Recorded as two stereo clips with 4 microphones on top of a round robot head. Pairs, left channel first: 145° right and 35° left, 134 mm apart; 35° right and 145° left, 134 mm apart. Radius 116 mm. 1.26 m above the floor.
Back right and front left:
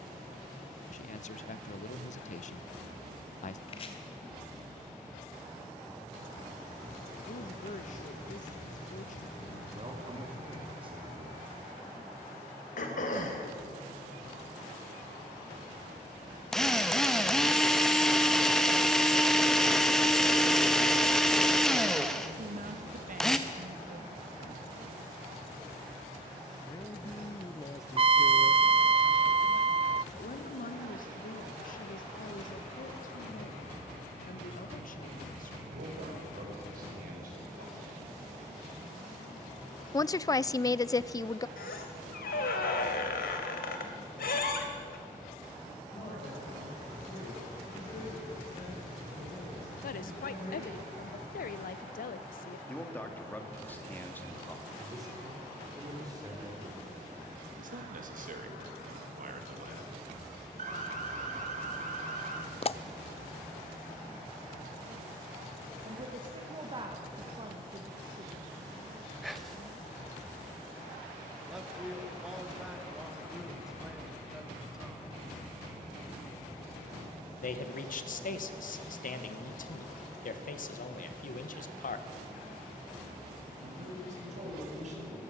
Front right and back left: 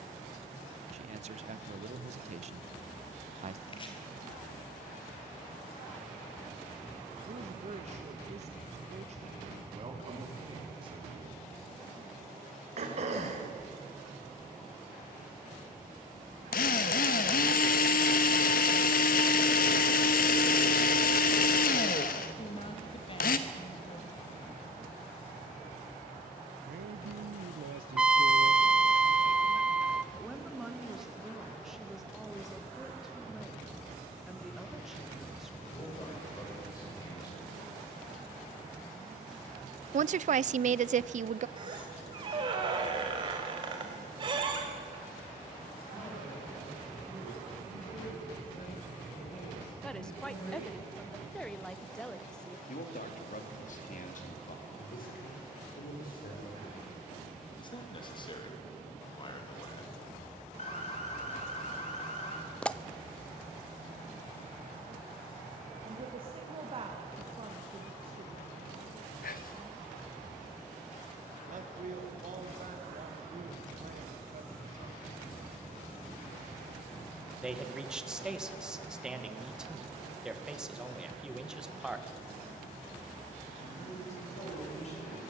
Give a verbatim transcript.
She answers after a little hesitation. I It was a very short distance, fortunately. Welcome. Once or twice he made as if he would go. That is quite evident and looked very like a delicacy. The wolf doctor rubbed his hands in thought. It's not necessary to fire the lamp. And with a signal bow, he plunged into the tree. Must be a long time while the demons plan to cover the top. They had reached stasis, standing in a tube, their faces only a few inches apart. You need to control the initiative.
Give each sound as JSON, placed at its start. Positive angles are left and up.
{"t": 0.9, "sound": "a man speaking", "azimuth_deg": 180, "distance_m": 0.8}
{"t": 3.7, "sound": "chopping", "azimuth_deg": -90, "distance_m": 2.0}
{"t": 7.3, "sound": "a woman speaking", "azimuth_deg": -175, "distance_m": 1.1}
{"t": 9.7, "sound": "a man speaking", "azimuth_deg": 90, "distance_m": 4.0}
{"t": 12.8, "sound": "throat clearing", "azimuth_deg": -175, "distance_m": 3.0}
{"t": 16.5, "sound": "a drill", "azimuth_deg": -55, "distance_m": 0.8}
{"t": 22.4, "sound": "a woman speaking", "azimuth_deg": 15, "distance_m": 2.5}
{"t": 26.7, "sound": "a man speaking", "azimuth_deg": 145, "distance_m": 0.6}
{"t": 28.0, "sound": "a trumpet", "azimuth_deg": 60, "distance_m": 0.6}
{"t": 30.1, "sound": "a woman speaking", "azimuth_deg": -130, "distance_m": 2.0}
{"t": 35.7, "sound": "a man speaking", "azimuth_deg": 25, "distance_m": 8.0}
{"t": 39.9, "sound": "a woman speaking", "azimuth_deg": 155, "distance_m": 0.5}
{"t": 41.6, "sound": "a squeak", "azimuth_deg": -160, "distance_m": 2.0}
{"t": 45.9, "sound": "a woman speaking", "azimuth_deg": -95, "distance_m": 8.0}
{"t": 49.8, "sound": "a woman speaking", "azimuth_deg": -120, "distance_m": 0.5}
{"t": 52.7, "sound": "a man speaking", "azimuth_deg": -65, "distance_m": 2.5}
{"t": 54.8, "sound": "a man speaking", "azimuth_deg": -25, "distance_m": 4.0}
{"t": 57.6, "sound": "a man speaking", "azimuth_deg": 15, "distance_m": 3.0}
{"t": 60.6, "sound": "an alarm", "azimuth_deg": 5, "distance_m": 3.5}
{"t": 62.6, "sound": "a pop", "azimuth_deg": -115, "distance_m": 0.7}
{"t": 65.8, "sound": "a woman speaking", "azimuth_deg": 90, "distance_m": 1.7}
{"t": 69.2, "sound": "whispering", "azimuth_deg": -55, "distance_m": 1.3}
{"t": 71.4, "sound": "a man speaking", "azimuth_deg": 125, "distance_m": 2.5}
{"t": 77.4, "sound": "a man speaking", "azimuth_deg": -130, "distance_m": 1.8}
{"t": 83.6, "sound": "a man speaking", "azimuth_deg": 0, "distance_m": 6.5}